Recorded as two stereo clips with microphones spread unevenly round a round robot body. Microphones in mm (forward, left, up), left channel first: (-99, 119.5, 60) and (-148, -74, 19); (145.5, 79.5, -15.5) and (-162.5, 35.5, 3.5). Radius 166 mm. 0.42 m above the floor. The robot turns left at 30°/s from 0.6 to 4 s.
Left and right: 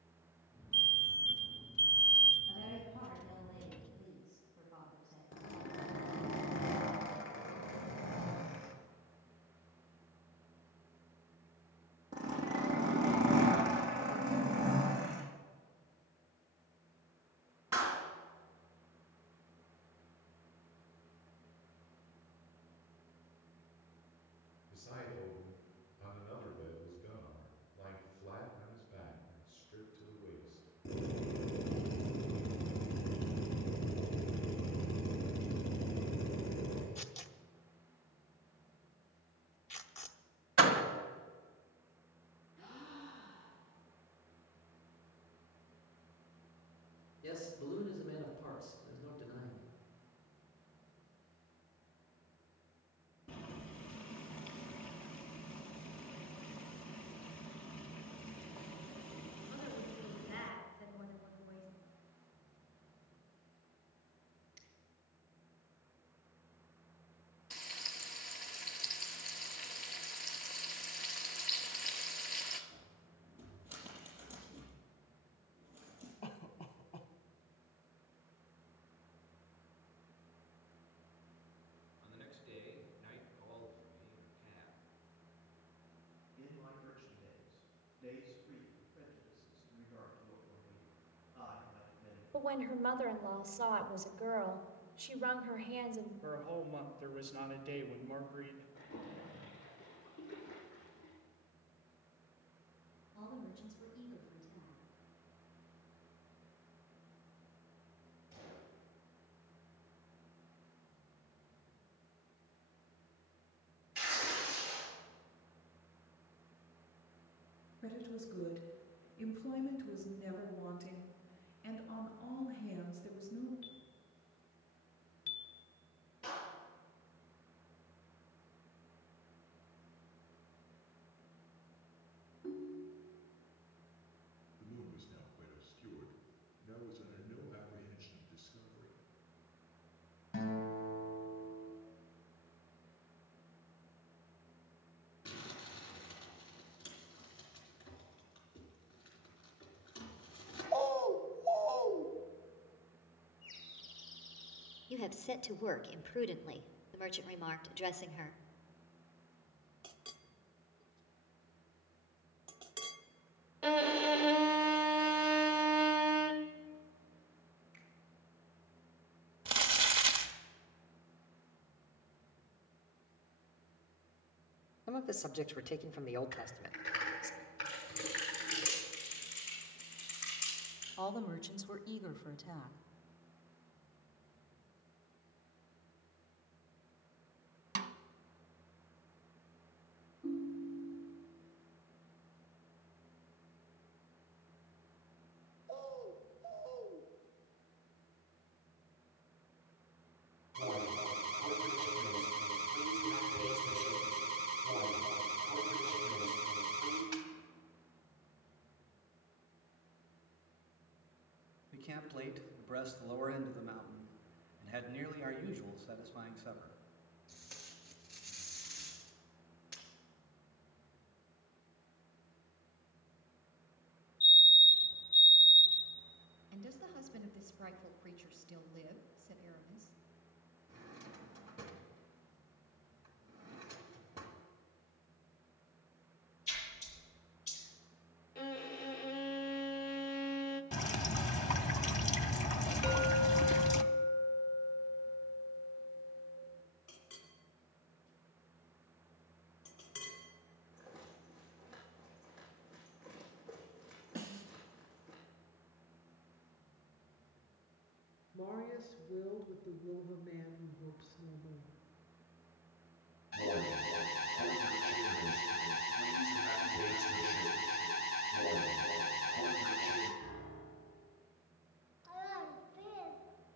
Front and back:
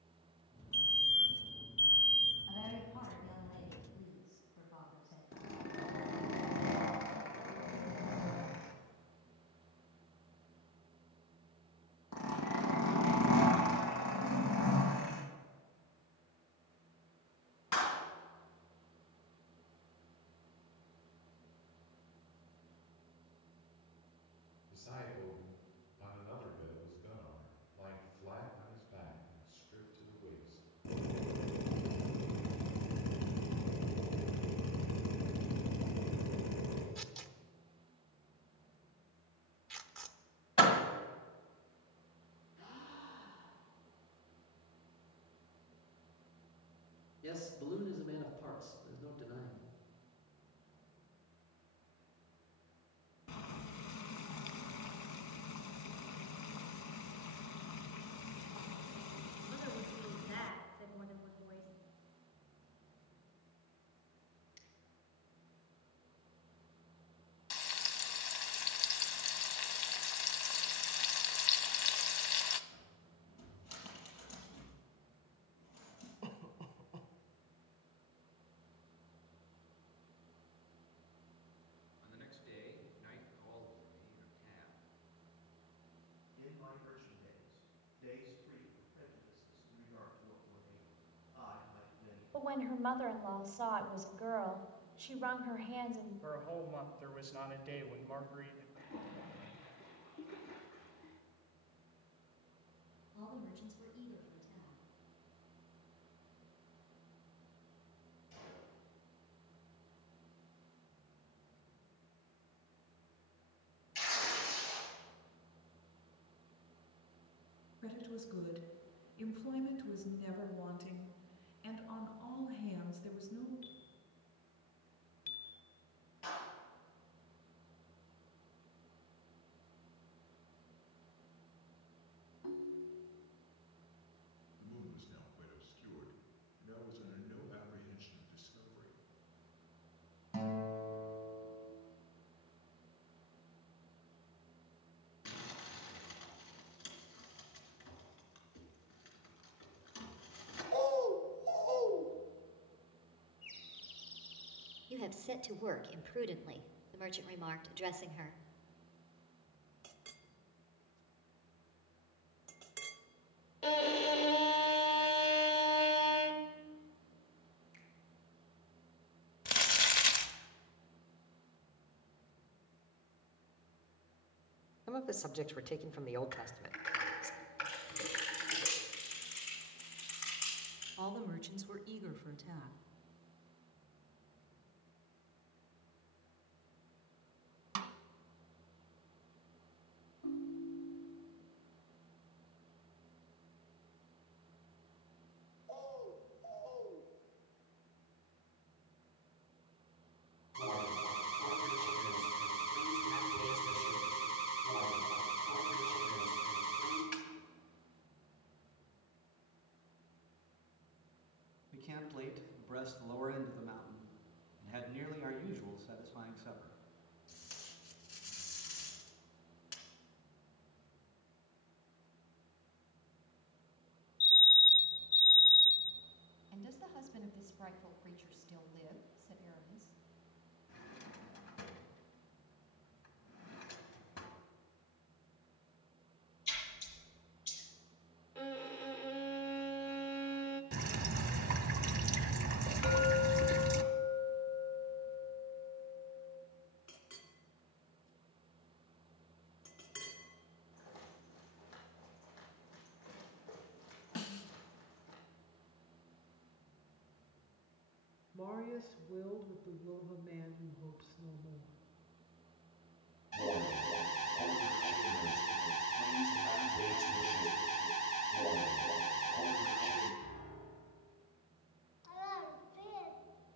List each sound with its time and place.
0.7 s a fire alarm: 15° right, 2.5 m; by 2.4 s 65° right, 2.5 m
2.5 s a woman speaking: 20° left, 3.5 m; by 5.2 s 30° right, 3.5 m
5.3 s a zipper: 60° left, 2.5 m
12.1 s a zipper: 30° right, 3.5 m
17.7 s a clap: 25° right, 3.5 m
24.7 s a man speaking: 45° left, 7 m
30.9 s a drill: 30° left, 3 m
37.0 s tearing paper: 85° left, 0.9 m
40.6 s a door slam: 65° right, 2.0 m
42.6 s a gasp: straight ahead, 6 m
47.2 s a man speaking: 45° left, 7 m
53.3 s boiling: 25° left, 0.9 m
59.5 s a woman speaking: 55° left, 4.5 m
64.6 s a finger snap: 40° right, 2.5 m
67.5 s frying: 10° left, 0.7 m
72.7 s a cupboard door: 20° right, 5.5 m
76.2 s a cough: 120° left, 1.1 m
82.0 s a man speaking: 50° right, 3 m
86.4 s a man speaking: 15° right, 5 m
92.3 s a woman speaking: 105° right, 1.3 m
96.2 s a man speaking: 85° right, 2.0 m
98.8 s a splash: 40° left, 7 m
103.1 s a woman speaking: 20° left, 8 m
108.3 s a gunshot: 20° right, 8 m
114.0 s tearing paper: 15° right, 7.5 m
117.8 s a woman speaking: 15° left, 4 m
123.6 s a bell: 70° left, 1.8 m
126.2 s a clap: straight ahead, 8 m
132.4 s a ringtone: 20° left, 2 m
134.6 s a man speaking: 20° left, 5.5 m
140.3 s a guitar: 75° left, 3.5 m
145.2 s crumpling: 30° left, 3 m
150.7 s a bird: 145° right, 1.4 m
153.4 s a bird: 80° left, 5.5 m
154.9 s a woman speaking: 130° left, 0.8 m
159.8 s a clink: 130° right, 0.6 m
163.6 s a violin: 45° right, 1.0 m
167.7 s a finger snap: 20° right, 4.5 m
169.4 s crumpling: 50° right, 0.5 m
174.9 s a man speaking: 85° left, 0.8 m
176.3 s typing on a keyboard: 35° left, 3.5 m
177.7 s typing on a keyboard: 45° left, 7 m
181.0 s a woman speaking: 155° left, 0.9 m
187.8 s a snare drum: 145° right, 0.9 m
190.2 s a ringtone: 15° right, 8 m
195.7 s a bird: 65° right, 1.2 m
200.5 s an alarm: 55° right, 3 m
207.1 s a snare drum: 45° right, 1.8 m
211.7 s a man speaking: 105° right, 1.9 m
217.3 s tape being pulled: 5° right, 2.5 m
224.2 s a fire alarm: 15° left, 7 m
226.5 s a woman speaking: 100° right, 1.9 m
230.7 s a drawer: 40° right, 1.4 m
236.5 s a splash: 35° left, 7.5 m
238.3 s a violin: 80° left, 1.0 m
240.7 s dripping: 135° left, 0.9 m
242.8 s a clink: 35° left, 2.5 m
246.9 s a clink: 55° left, 2.5 m
250.7 s a rattle: 10° right, 4.5 m
254.2 s a snare drum: 35° right, 0.9 m
258.3 s a woman speaking: 100° left, 1.9 m
263.3 s an alarm: 75° left, 3 m
270.2 s a piano: 65° left, 3 m
272.0 s a child speaking: 20° right, 2.5 m